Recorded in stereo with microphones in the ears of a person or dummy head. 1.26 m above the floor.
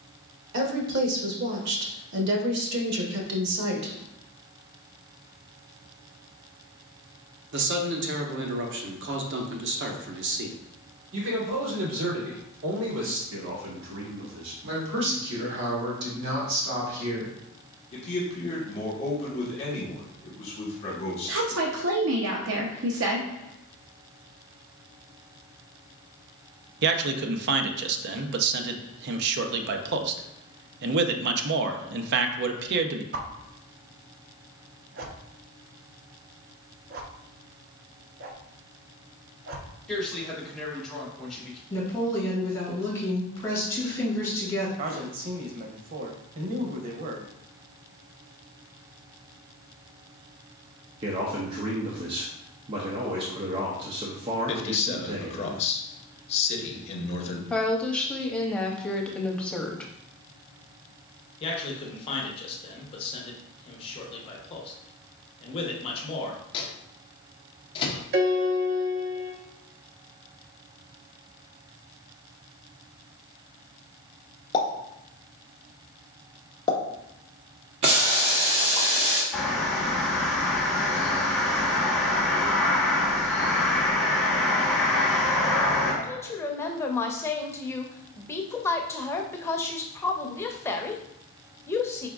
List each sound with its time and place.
0.5 s a woman speaking: 65° right (ahead or behind), 0.9 m
7.5 s a man speaking: 60° right (ahead or behind), 0.7 m
11.1 s a man speaking: 75° right (ahead or behind), 2.5 m
13.3 s a man speaking: 85° right, 1.2 m
14.6 s a man speaking: 65° right (ahead or behind), 1.7 m
17.9 s a man speaking: 35° left (ahead or behind), 1.2 m
21.3 s a woman speaking: 75° right (ahead or behind), 0.6 m
26.8 s a man speaking: 60° right (ahead or behind), 0.6 m
33.1 s a whoosh: 50° right (ahead or behind), 0.6 m
39.9 s a man speaking: centre (ahead or behind), 1.7 m
41.7 s a woman speaking: 15° left (ahead or behind), 2 m
44.8 s a man speaking: 45° right (ahead or behind), 0.8 m
51.0 s a man speaking: 30° right (ahead or behind), 0.7 m
54.5 s a man speaking: 35° left (ahead or behind), 1.0 m
57.5 s a woman speaking: 5° left (ahead or behind), 0.6 m
61.4 s a man speaking: 30° left (ahead or behind), 0.9 m
66.5 s a microwave: 30° left (ahead or behind), 0.7 m
68.1 s a piano: 55° right (ahead or behind), 0.8 m
74.5 s a pop: 25° left (ahead or behind), 0.9 m
77.8 s boiling: 35° right (ahead or behind), 1.0 m
79.3 s a bird: 5° left (ahead or behind), 1.0 m
86.0 s a woman speaking: 15° left (ahead or behind), 0.5 m